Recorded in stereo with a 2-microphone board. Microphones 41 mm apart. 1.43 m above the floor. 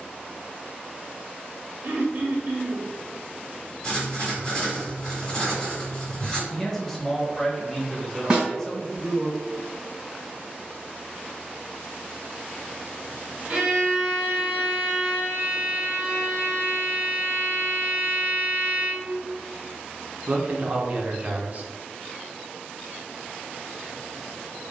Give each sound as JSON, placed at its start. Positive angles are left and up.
{"t": 1.8, "sound": "throat clearing", "side_deg": -55, "distance_m": 0.8}
{"t": 3.8, "sound": "writing", "side_deg": 20, "distance_m": 1.5}
{"t": 6.5, "sound": "a man speaking", "side_deg": 10, "distance_m": 0.8}
{"t": 8.3, "sound": "a snare drum", "side_deg": -15, "distance_m": 1.9}
{"t": 13.5, "sound": "a violin", "side_deg": -35, "distance_m": 0.8}
{"t": 20.3, "sound": "a man speaking", "side_deg": -40, "distance_m": 0.6}